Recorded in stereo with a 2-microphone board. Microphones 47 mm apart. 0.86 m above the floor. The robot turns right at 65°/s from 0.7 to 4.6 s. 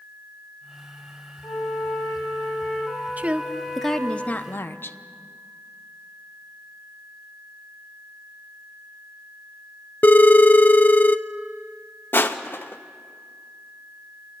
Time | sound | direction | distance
1.4 | a flute | 75° left | 4.5 m
3.2 | a woman speaking | 40° right | 1.0 m
10.0 | a phone ringing | 45° left (ahead or behind) | 0.6 m
12.1 | crushing | 45° left (ahead or behind) | 0.9 m